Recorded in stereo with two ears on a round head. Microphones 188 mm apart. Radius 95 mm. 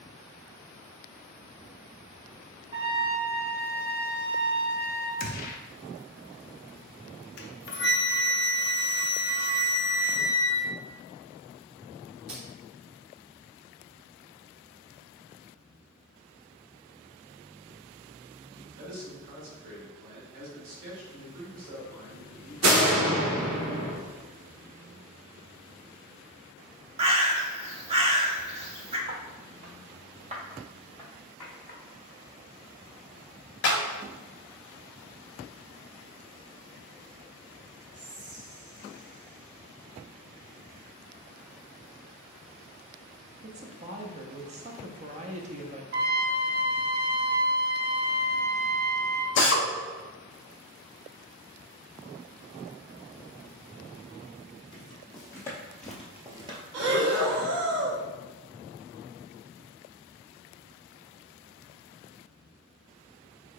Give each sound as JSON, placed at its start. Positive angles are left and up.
{"t": 2.7, "sound": "a trumpet", "side_deg": -30, "distance_m": 0.7}
{"t": 5.2, "sound": "a gunshot", "side_deg": 45, "distance_m": 0.6}
{"t": 7.4, "sound": "a flute", "side_deg": 50, "distance_m": 0.8}
{"t": 12.3, "sound": "crushing", "side_deg": -55, "distance_m": 1.6}
{"t": 18.6, "sound": "a man speaking", "side_deg": -65, "distance_m": 2.0}
{"t": 22.6, "sound": "a door slam", "side_deg": -85, "distance_m": 1.1}
{"t": 27.0, "sound": "a bird", "side_deg": -25, "distance_m": 0.6}
{"t": 29.1, "sound": "footsteps", "side_deg": -65, "distance_m": 2.0}
{"t": 33.6, "sound": "a clap", "side_deg": 55, "distance_m": 1.7}
{"t": 37.9, "sound": "whispering", "side_deg": -40, "distance_m": 1.6}
{"t": 43.4, "sound": "a woman speaking", "side_deg": -30, "distance_m": 0.7}
{"t": 45.9, "sound": "a trumpet", "side_deg": -50, "distance_m": 0.8}
{"t": 49.4, "sound": "a drill", "side_deg": 55, "distance_m": 1.1}
{"t": 54.7, "sound": "footsteps", "side_deg": 25, "distance_m": 1.8}
{"t": 56.7, "sound": "breathing", "side_deg": -55, "distance_m": 0.9}